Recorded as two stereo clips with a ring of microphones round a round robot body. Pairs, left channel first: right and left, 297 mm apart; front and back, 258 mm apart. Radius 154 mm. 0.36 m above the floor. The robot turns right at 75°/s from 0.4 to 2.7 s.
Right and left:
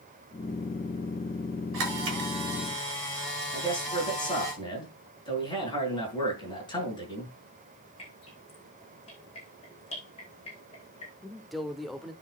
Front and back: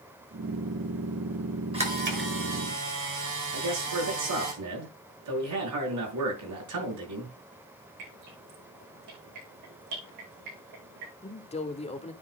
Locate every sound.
1.7 s a camera shutter: 110° left, 6 m; by 4.5 s 175° right, 6 m
3.5 s a man speaking: 165° right, 6.5 m
8.0 s dripping: 160° right, 5.5 m
11.2 s a man speaking: straight ahead, 1.4 m